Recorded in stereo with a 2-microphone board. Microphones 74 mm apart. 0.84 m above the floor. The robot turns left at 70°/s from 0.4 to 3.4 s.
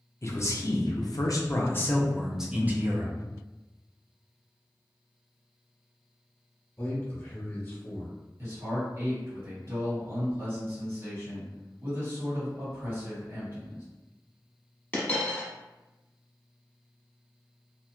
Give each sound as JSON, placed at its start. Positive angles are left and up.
{"t": 0.2, "sound": "a man speaking", "azimuth_deg": 135, "distance_m": 0.5}
{"t": 6.8, "sound": "a man speaking", "side_deg": 35, "distance_m": 1.2}
{"t": 8.4, "sound": "a man speaking", "side_deg": -45, "distance_m": 1.8}
{"t": 14.9, "sound": "a dropped coin", "side_deg": 25, "distance_m": 0.7}